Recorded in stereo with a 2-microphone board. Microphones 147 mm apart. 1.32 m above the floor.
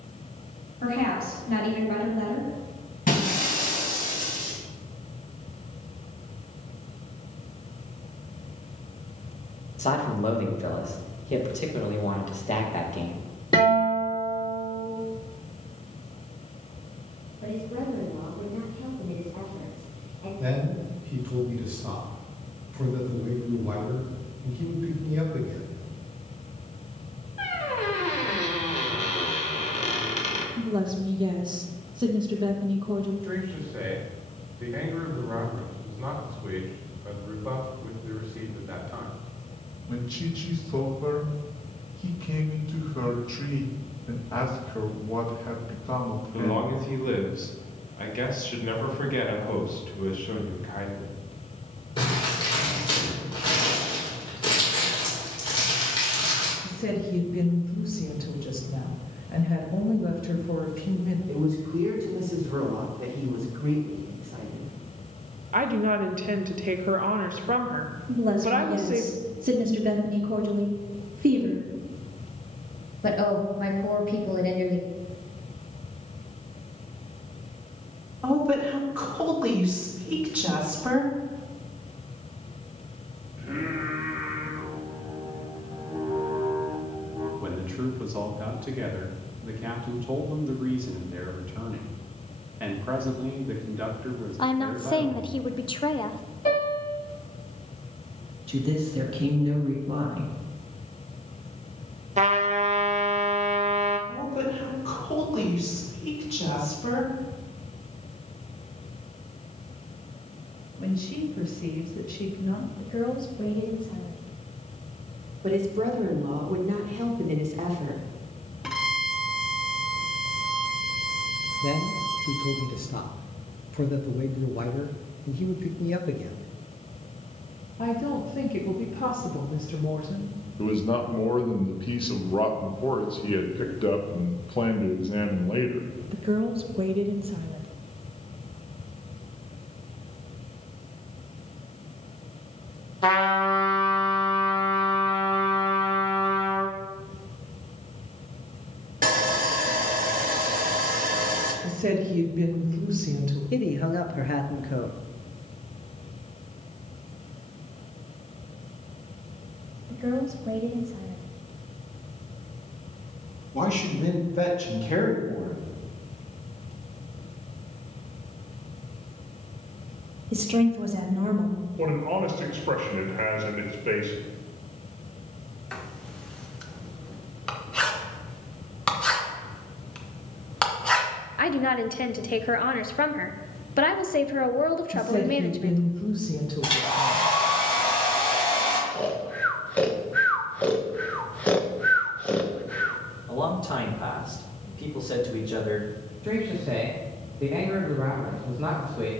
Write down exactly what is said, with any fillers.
Perhaps not even write a letter? Aside from loathing Phyllis, he had particularly wanted to stack that game. But his brother-in-law would not help him in his efforts. And then he told me to stop, for that the way grew wider, and he would pick me up again. Bless me, yes, said Mister Bethany cordially. Strange to say, the anger of the Rockruffs was not assuaged by the rebuff which they received at that time. When Chi-Chi saw her, he came into her tree and asked her what had become of her. As long as he lives, a guest should never forget a host who has shown you kindness. He said he had been with Lucy until just now, and had only left her for a few minutes. It was clear to Missus Verloc that he was greatly excited. I do not intend to take her honors from her. Bless but I will yes, say, said Mister Bethany cordially. Fever. But oh, my poor people at Enderley. Oh, but how coldly you speak, Jasper. When the troop was all got together, the captain told them the reason they were returning. And presently the conductor was... I'm not saying that he would betray us. To this there came no reply. Oh, but how coldly you speak, Jasper. When she perceives that she cannot... The girls waited in silence. But his brother-in-law would not help him in his effort. Then he told me to stop, for that the way grew wider, and he would pick me up again. I don't think it will be possible, Mister Morton. It was not more than the piece of rotten quartz he had picked up and planned to examine later. The girls waited in silence. Said he had been with Lucy until Kitty hung up her hat and coat. The girls waited in silence. Why should men fetch and carry for him? His strength was abnormal. What an honest expression it has in its face. I do not intend to take her honors from her, but I will save her a world of trouble in management. He said Lucy until a long time passed. People said to each other, strange to say, the anger of the Rockruffs was not assuaged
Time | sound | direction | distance
0.8 | a woman speaking | 85° left | 3 m
3.1 | breaking glass | 65° left (ahead or behind) | 2.5 m
9.8 | a man speaking | 50° left (ahead or behind) | 1.3 m
13.5 | a guitar | 30° left (ahead or behind) | 3.5 m
17.4 | a woman speaking | 70° left (ahead or behind) | 2.0 m
20.4 | a man speaking | 10° right (ahead or behind) | 3 m
27.4 | a squeak | 50° left (ahead or behind) | 1.3 m
30.6 | a woman speaking | 30° right (ahead or behind) | 1.2 m
33.2 | a man speaking | 15° right (ahead or behind) | 2 m
39.9 | a man speaking | 30° left (ahead or behind) | 1.6 m
46.3 | a man speaking | 65° left (ahead or behind) | 1.3 m
52.0 | crumpling | 35° left (ahead or behind) | 2.5 m
56.6 | a woman speaking | 80° left | 1.4 m
61.3 | a man speaking | 45° right (ahead or behind) | 1.7 m
65.5 | a woman speaking | 65° right (ahead or behind) | 0.7 m
68.1 | a woman speaking | 70° right (ahead or behind) | 1.0 m
73.0 | a woman speaking | 75° left (ahead or behind) | 1.7 m
78.2 | a woman speaking | 10° right (ahead or behind) | 2.5 m
83.4 | singing | 15° right (ahead or behind) | 1.7 m
87.4 | a man speaking | 10° right (ahead or behind) | 1.6 m
94.4 | a woman speaking | 35° left (ahead or behind) | 0.5 m
96.5 | a piano | 70° left (ahead or behind) | 3 m
98.5 | a woman speaking | 40° right (ahead or behind) | 2 m
102.2 | a trumpet | 50° right (ahead or behind) | 0.8 m
104.1 | a woman speaking | 50° left (ahead or behind) | 3.5 m
110.8 | a woman speaking | 80° left | 1.5 m
112.8 | a woman speaking | 30° left (ahead or behind) | 1.0 m
115.4 | a woman speaking | 50° right (ahead or behind) | 1.4 m
118.6 | a violin | 5° right (ahead or behind) | 0.8 m
121.6 | a man speaking | 80° left | 0.5 m
127.8 | a woman speaking | 70° left (ahead or behind) | 0.7 m
130.6 | a man speaking | 35° left (ahead or behind) | 1.0 m
136.1 | a woman speaking | 40° right (ahead or behind) | 0.7 m
143.0 | a trumpet | 35° left (ahead or behind) | 1.5 m
149.0 | sawing | 70° right (ahead or behind) | 0.9 m
151.6 | a woman speaking | 65° right (ahead or behind) | 1.1 m
153.5 | a man speaking | 80° left | 0.7 m
159.9 | a woman speaking | 20° right (ahead or behind) | 0.9 m
163.5 | a man speaking | 55° left (ahead or behind) | 1.7 m
170.3 | a woman speaking | 45° right (ahead or behind) | 1.1 m
171.8 | a man speaking | 60° right (ahead or behind) | 1.4 m
175.7 | writing | 5° left (ahead or behind) | 1.0 m
181.4 | a woman speaking | 75° left (ahead or behind) | 0.5 m
184.9 | a woman speaking | 30° left (ahead or behind) | 0.9 m
186.6 | a hair dryer | 35° left (ahead or behind) | 2.0 m
188.9 | snoring | 10° left (ahead or behind) | 0.7 m
193.3 | a man speaking | 30° left (ahead or behind) | 1.6 m
196.2 | a man speaking | 20° right (ahead or behind) | 1.5 m